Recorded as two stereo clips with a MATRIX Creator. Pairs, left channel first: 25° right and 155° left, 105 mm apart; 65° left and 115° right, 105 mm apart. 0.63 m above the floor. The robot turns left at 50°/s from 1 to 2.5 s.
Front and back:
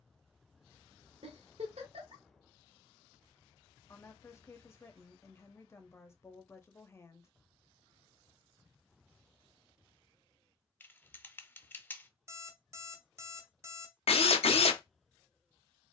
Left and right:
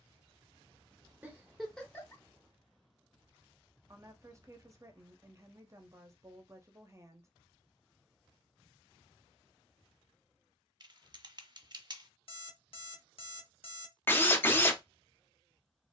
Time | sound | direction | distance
1.2 | a giggle | straight behind | 1.2 m
3.9 | a woman speaking | 70° right | 0.7 m
10.8 | typing on a keyboard | 90° right | 0.5 m
12.3 | an alarm clock | 95° left | 0.9 m
14.1 | a drill | straight ahead | 0.6 m